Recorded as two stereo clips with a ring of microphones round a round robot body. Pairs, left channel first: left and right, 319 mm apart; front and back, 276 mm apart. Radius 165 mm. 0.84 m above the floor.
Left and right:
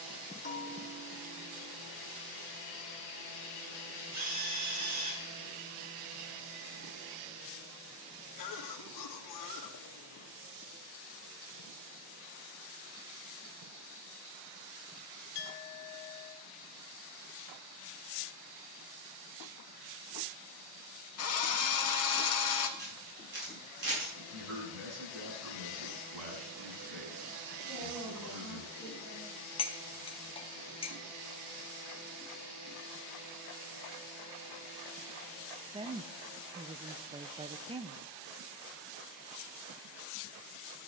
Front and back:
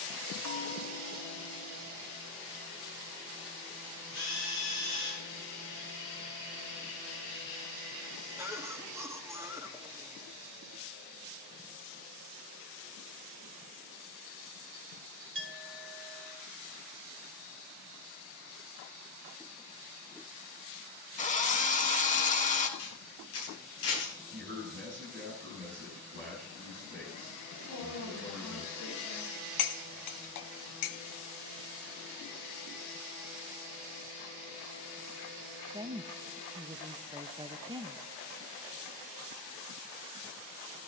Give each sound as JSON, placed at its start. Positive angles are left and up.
{"t": 0.4, "sound": "a bell", "azimuth_deg": 20, "distance_m": 3.0}
{"t": 4.1, "sound": "a drill", "azimuth_deg": -45, "distance_m": 8.0}
{"t": 8.4, "sound": "a cough", "azimuth_deg": 100, "distance_m": 2.0}
{"t": 15.3, "sound": "a clink", "azimuth_deg": 130, "distance_m": 2.5}
{"t": 21.2, "sound": "a drill", "azimuth_deg": 60, "distance_m": 1.6}
{"t": 22.8, "sound": "a camera shutter", "azimuth_deg": -30, "distance_m": 8.0}
{"t": 24.3, "sound": "a man speaking", "azimuth_deg": -125, "distance_m": 6.0}
{"t": 27.7, "sound": "a woman speaking", "azimuth_deg": -40, "distance_m": 7.0}
{"t": 29.6, "sound": "cutlery clinking", "azimuth_deg": 15, "distance_m": 0.8}
{"t": 35.7, "sound": "a woman speaking", "azimuth_deg": -135, "distance_m": 0.6}